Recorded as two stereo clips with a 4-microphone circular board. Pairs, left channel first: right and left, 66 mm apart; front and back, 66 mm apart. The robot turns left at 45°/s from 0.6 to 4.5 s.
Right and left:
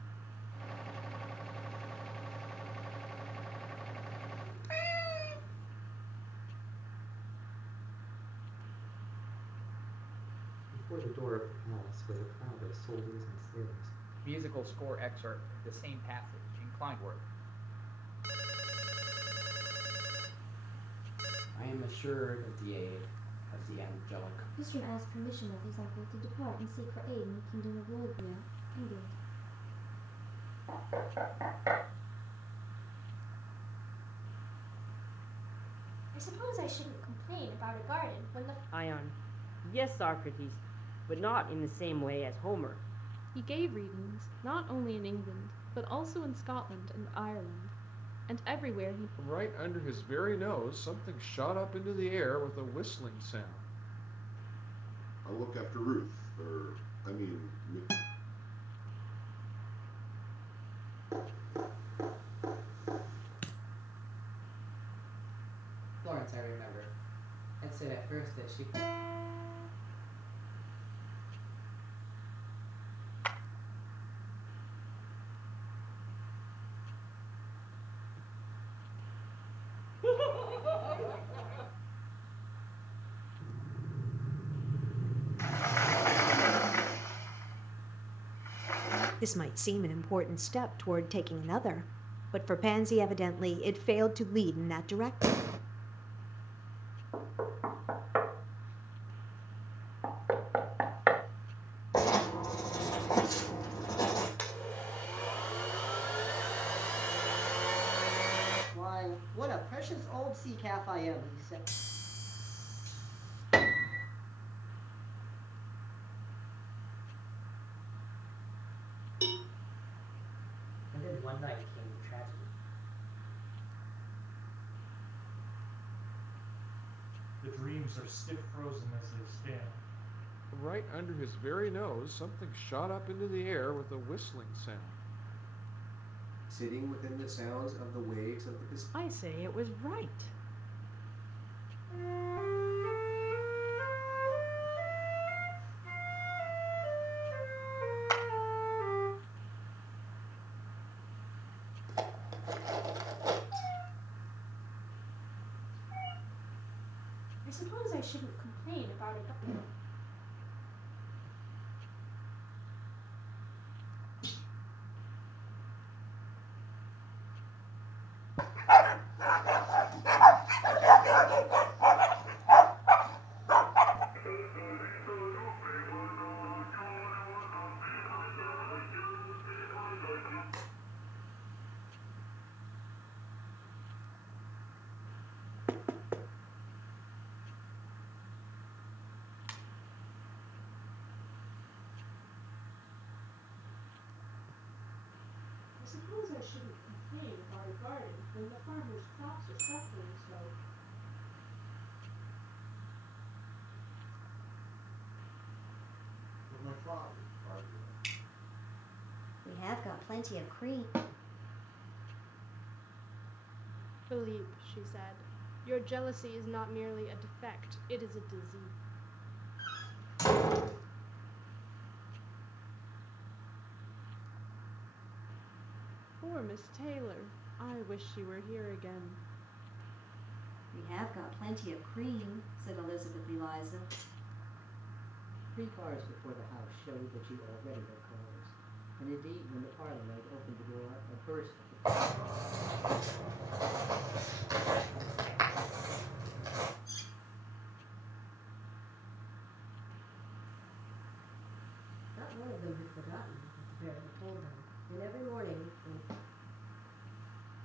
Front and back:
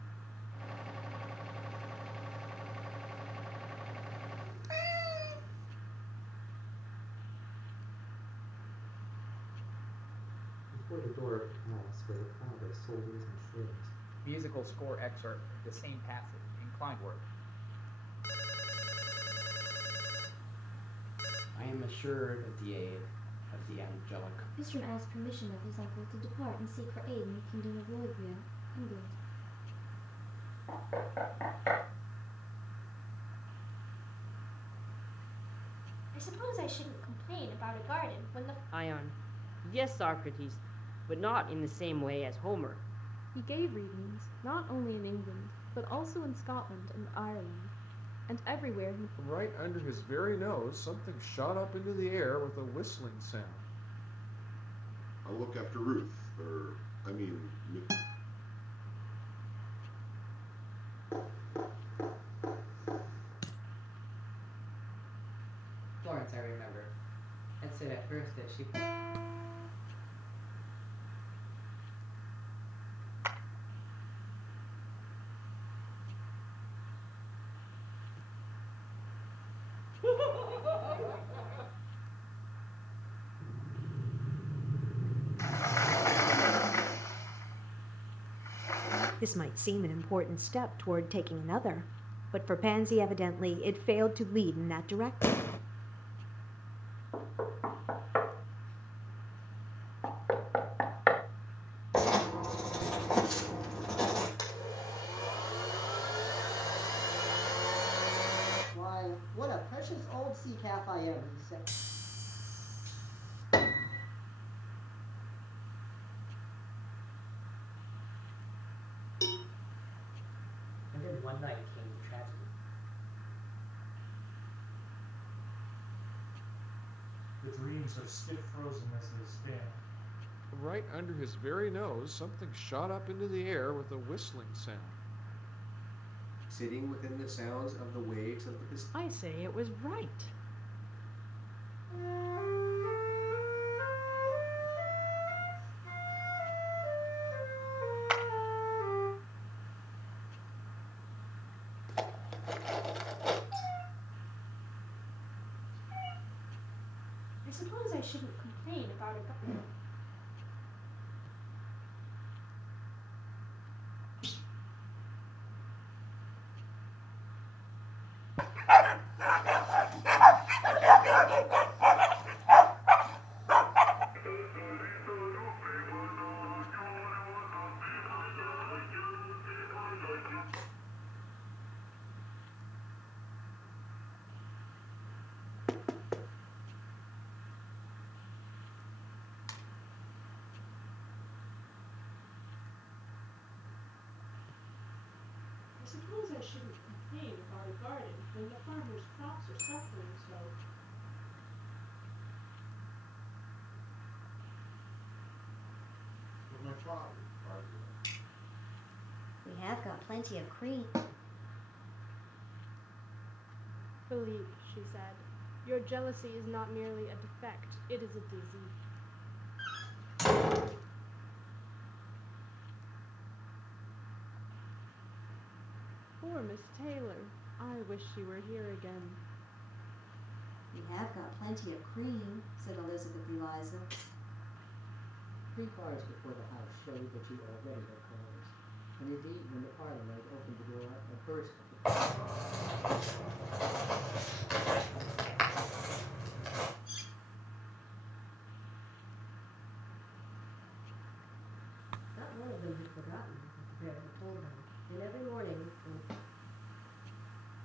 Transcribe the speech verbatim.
Before the door of the palace was a crowd of soldiers and slaves. Musical score excerpt, the same passage in Klindworth. I am assured of the aid of the angelic. Tristram asked permission of his uncle to depart and seek for aid in the kingdom of Lothian, England. I suppose I shouldn't complain about a garden when the... Ion. Yes, Socrates, but not in the same way as Homer. He gave readings, not only in England, but also in Scotland and Ireland, and everywhere he... Right under his very nose, something shot up into the air with a whistling sound. I'll look after Ruth, or, I mean, Mickey. Florence, I remember, had said at first that she... This might seem an important step toward taking another, but for Pansy, evidently, it failed to lead in that direction. Why, what a precious old sea calf I am, he said. And then one night came the tragedy. The dreams are stiff frozen as they stand. Right under his very nose, something shot up into the air with a whistling sound. Sitting within the sounds of the waves of the Pacific. I say it was right. I suppose I shouldn't complain about a... I suppose I shouldn't complain about a garden when the farmer's crops are suffering so. But my father, Barbara. We have got plenty of cream. Philippe, she said, your jealousy is not merely a defect, it is a disease. Poor Miss Taylor. I wish she were here again. We have got plenty of cream, said Elizabeth Eliza. Three cars before the house showed that you already had callers. And indeed, when the parlor maid opened the door, a burst of Not one of them had forgotten what the pair had told them. And every morning, when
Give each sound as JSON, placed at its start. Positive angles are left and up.
{"t": 4.4, "sound": "a cat meowing", "azimuth_deg": -145, "distance_m": 1.3}
{"t": 10.7, "sound": "a man speaking", "azimuth_deg": 0, "distance_m": 4.5}
{"t": 14.2, "sound": "a woman speaking", "azimuth_deg": 35, "distance_m": 1.7}
{"t": 18.2, "sound": "a ringtone", "azimuth_deg": 45, "distance_m": 0.7}
{"t": 21.6, "sound": "a man speaking", "azimuth_deg": -70, "distance_m": 2.5}
{"t": 24.6, "sound": "a woman speaking", "azimuth_deg": -85, "distance_m": 5.5}
{"t": 30.7, "sound": "knocking", "azimuth_deg": 65, "distance_m": 6.5}
{"t": 36.1, "sound": "a woman speaking", "azimuth_deg": 70, "distance_m": 3.5}
{"t": 38.7, "sound": "a man speaking", "azimuth_deg": -105, "distance_m": 1.0}
{"t": 43.4, "sound": "a woman speaking", "azimuth_deg": 10, "distance_m": 0.9}
{"t": 49.2, "sound": "a man speaking", "azimuth_deg": -30, "distance_m": 1.2}
{"t": 55.2, "sound": "a man speaking", "azimuth_deg": -85, "distance_m": 5.5}
{"t": 57.9, "sound": "a guitar", "azimuth_deg": -140, "distance_m": 0.9}
{"t": 61.1, "sound": "dripping", "azimuth_deg": 55, "distance_m": 7.5}
{"t": 63.4, "sound": "a dropped coin", "azimuth_deg": -30, "distance_m": 0.9}
{"t": 66.0, "sound": "a man speaking", "azimuth_deg": 65, "distance_m": 7.0}
{"t": 68.7, "sound": "a guitar", "azimuth_deg": 90, "distance_m": 6.5}
{"t": 73.2, "sound": "a clap", "azimuth_deg": -150, "distance_m": 0.9}
{"t": 80.0, "sound": "laughter", "azimuth_deg": -145, "distance_m": 1.4}
{"t": 83.4, "sound": "breathing", "azimuth_deg": -100, "distance_m": 1.0}
{"t": 85.4, "sound": "a sliding door", "azimuth_deg": -45, "distance_m": 0.9}
{"t": 89.2, "sound": "a woman speaking", "azimuth_deg": -170, "distance_m": 0.8}
{"t": 95.2, "sound": "an explosion", "azimuth_deg": 50, "distance_m": 0.6}
{"t": 97.1, "sound": "knocking", "azimuth_deg": 55, "distance_m": 1.1}
{"t": 101.9, "sound": "writing", "azimuth_deg": -85, "distance_m": 5.0}
{"t": 104.4, "sound": "a blender", "azimuth_deg": -30, "distance_m": 3.0}
{"t": 108.7, "sound": "a man speaking", "azimuth_deg": 0, "distance_m": 3.5}
{"t": 111.7, "sound": "a chime", "azimuth_deg": -130, "distance_m": 1.8}
{"t": 113.5, "sound": "a piano", "azimuth_deg": 5, "distance_m": 1.0}
{"t": 119.2, "sound": "a cowbell", "azimuth_deg": 40, "distance_m": 0.9}
{"t": 120.9, "sound": "a man speaking", "azimuth_deg": -55, "distance_m": 5.5}
{"t": 127.4, "sound": "a man speaking", "azimuth_deg": 30, "distance_m": 5.5}
{"t": 130.5, "sound": "a man speaking", "azimuth_deg": -110, "distance_m": 0.9}
{"t": 136.5, "sound": "a man speaking", "azimuth_deg": 80, "distance_m": 4.0}
{"t": 138.9, "sound": "a woman speaking", "azimuth_deg": 120, "distance_m": 0.8}
{"t": 141.9, "sound": "a flute", "azimuth_deg": -30, "distance_m": 4.0}
{"t": 148.1, "sound": "a clap", "azimuth_deg": -110, "distance_m": 1.6}
{"t": 151.9, "sound": "dishes clattering", "azimuth_deg": 85, "distance_m": 1.6}
{"t": 153.5, "sound": "a cat meowing", "azimuth_deg": -90, "distance_m": 4.0}
{"t": 157.4, "sound": "a woman speaking", "azimuth_deg": -60, "distance_m": 3.0}
{"t": 159.4, "sound": "a whoosh", "azimuth_deg": 60, "distance_m": 9.5}
{"t": 164.2, "sound": "a clunk", "azimuth_deg": -95, "distance_m": 2.5}
{"t": 168.4, "sound": "a dog barking", "azimuth_deg": -100, "distance_m": 0.9}
{"t": 174.2, "sound": "singing", "azimuth_deg": -90, "distance_m": 3.0}
{"t": 180.5, "sound": "a drawer", "azimuth_deg": 105, "distance_m": 3.5}
{"t": 185.7, "sound": "knocking", "azimuth_deg": 85, "distance_m": 0.8}
{"t": 189.5, "sound": "a ringtone", "azimuth_deg": 30, "distance_m": 2.0}
{"t": 195.8, "sound": "a woman speaking", "azimuth_deg": 90, "distance_m": 9.0}
{"t": 199.6, "sound": "a bell", "azimuth_deg": 130, "distance_m": 1.3}
{"t": 206.5, "sound": "a man speaking", "azimuth_deg": 95, "distance_m": 8.5}
{"t": 208.0, "sound": "dripping", "azimuth_deg": 5, "distance_m": 3.5}
{"t": 209.4, "sound": "a woman speaking", "azimuth_deg": -65, "distance_m": 2.0}
{"t": 210.9, "sound": "a snare drum", "azimuth_deg": 140, "distance_m": 1.2}
{"t": 214.1, "sound": "a woman speaking", "azimuth_deg": 160, "distance_m": 1.2}
{"t": 219.6, "sound": "a door slam", "azimuth_deg": -90, "distance_m": 2.0}
{"t": 226.2, "sound": "a woman speaking", "azimuth_deg": 155, "distance_m": 0.7}
{"t": 230.7, "sound": "a woman speaking", "azimuth_deg": 20, "distance_m": 4.5}
{"t": 233.9, "sound": "keys jangling", "azimuth_deg": -75, "distance_m": 5.0}
{"t": 235.6, "sound": "a man speaking", "azimuth_deg": 25, "distance_m": 5.0}
{"t": 241.8, "sound": "writing", "azimuth_deg": 85, "distance_m": 9.5}
{"t": 246.9, "sound": "cutlery clinking", "azimuth_deg": -105, "distance_m": 3.0}
{"t": 252.2, "sound": "a woman speaking", "azimuth_deg": 50, "distance_m": 6.5}
{"t": 256.1, "sound": "a snare drum", "azimuth_deg": 95, "distance_m": 2.0}